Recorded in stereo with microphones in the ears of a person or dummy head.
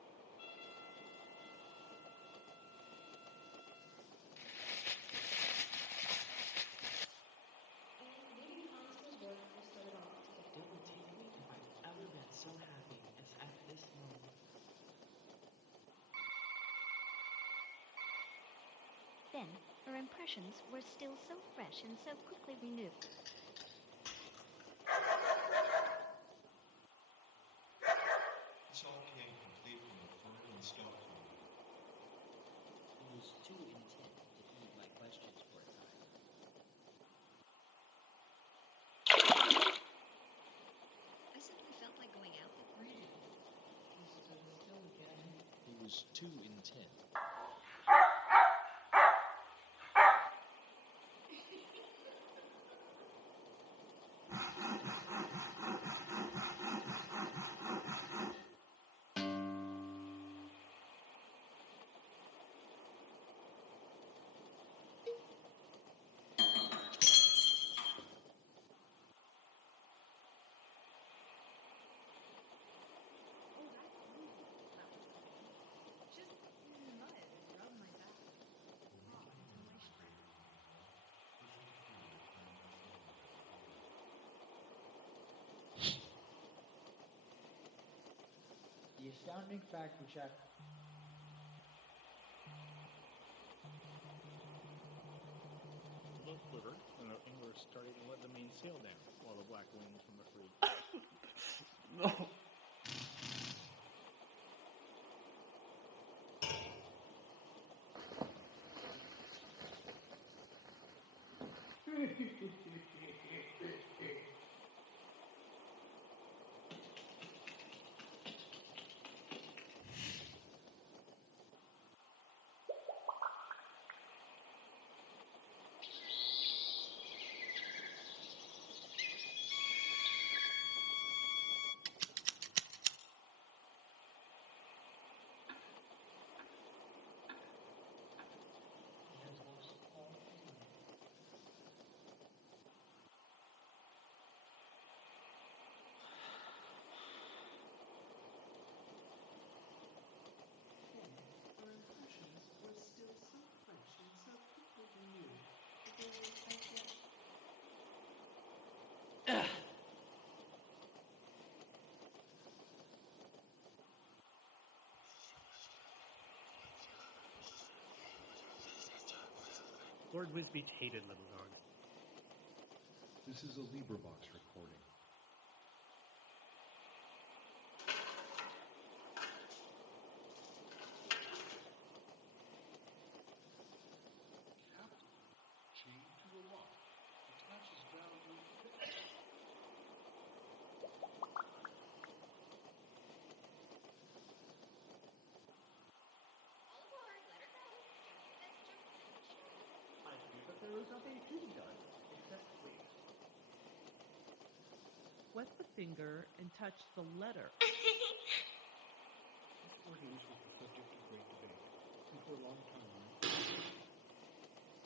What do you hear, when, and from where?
0.4 s a trumpet: 80° left, 8 m
4.4 s tearing paper: 5° left (ahead or behind), 1.1 m
8.0 s a woman speaking: 20° left (ahead or behind), 7 m
10.5 s a woman speaking: 10° left (ahead or behind), 4.5 m
16.1 s typing on a keyboard: 25° right (ahead or behind), 1.0 m
19.3 s a woman speaking: 5° right (ahead or behind), 0.9 m
23.0 s a pop: 70° left (ahead or behind), 7 m
24.9 s a dog barking: 55° left (ahead or behind), 9 m
28.7 s a man speaking: 50° left (ahead or behind), 8 m
33.0 s a man speaking: 25° left (ahead or behind), 3 m
39.1 s a splash: centre (ahead or behind), 0.6 m
41.3 s a woman speaking: 45° left (ahead or behind), 1.8 m
42.7 s a woman speaking: 15° left (ahead or behind), 9 m
45.7 s a man speaking: 20° left (ahead or behind), 1.0 m
47.1 s a dog barking: 5° right (ahead or behind), 1.0 m
51.3 s a giggle: 50° right (ahead or behind), 6.5 m
54.3 s sawing: 20° right (ahead or behind), 1.9 m
59.2 s a guitar: centre (ahead or behind), 2.5 m
65.1 s a cowbell: centre (ahead or behind), 0.6 m
66.4 s breaking glass: 55° left (ahead or behind), 5 m
68.0 s writing: 30° left (ahead or behind), 2 m
73.5 s a woman speaking: 55° right (ahead or behind), 2.5 m
78.9 s a man speaking: 85° left, 8 m
85.8 s a whoosh: 30° right (ahead or behind), 1.0 m
89.0 s a man speaking: 5° right (ahead or behind), 1.6 m
90.4 s a phone buzzing: 10° right (ahead or behind), 0.8 m
96.2 s a man speaking: 20° left (ahead or behind), 1.0 m
100.6 s crying: 20° right (ahead or behind), 0.7 m
102.8 s a drill: 5° right (ahead or behind), 3 m
106.4 s a clunk: 80° left, 5.5 m
108.0 s a zipper: 25° right (ahead or behind), 1.7 m
111.9 s laughter: 20° left (ahead or behind), 2.5 m
116.7 s running footsteps: 10° right (ahead or behind), 8 m; by 119.7 s 5° left (ahead or behind), 7.5 m
119.8 s a whoosh: 40° left (ahead or behind), 4 m
122.7 s a pop: 50° right (ahead or behind), 2.5 m
125.8 s a bird: 35° left (ahead or behind), 4 m
129.5 s a violin: 65° left (ahead or behind), 1.5 m
131.8 s scissors: 80° right, 0.6 m
135.5 s ticking: 30° right (ahead or behind), 2.5 m
139.1 s a man speaking: 10° right (ahead or behind), 8 m
146.0 s breathing: 25° left (ahead or behind), 1.6 m
150.9 s a woman speaking: 70° left (ahead or behind), 2.5 m
155.8 s scissors: 10° left (ahead or behind), 9 m
159.3 s a gasp: centre (ahead or behind), 1.9 m
164.9 s whispering: 75° left (ahead or behind), 0.7 m
170.1 s a man speaking: 15° right (ahead or behind), 0.8 m
173.3 s a man speaking: 10° right (ahead or behind), 2.0 m
177.8 s a rattle: 80° left, 3.5 m
184.6 s a man speaking: 35° right (ahead or behind), 3 m
188.6 s a sneeze: 60° right (ahead or behind), 6.5 m
190.8 s a pop: 35° left (ahead or behind), 0.8 m
196.7 s a woman speaking: centre (ahead or behind), 5 m
200.1 s a woman speaking: 25° right (ahead or behind), 3 m
205.3 s a woman speaking: 65° right (ahead or behind), 0.5 m
207.6 s a giggle: 55° left (ahead or behind), 1.5 m
209.6 s a man speaking: 50° right (ahead or behind), 1.9 m
213.2 s a pop: 75° right (ahead or behind), 3 m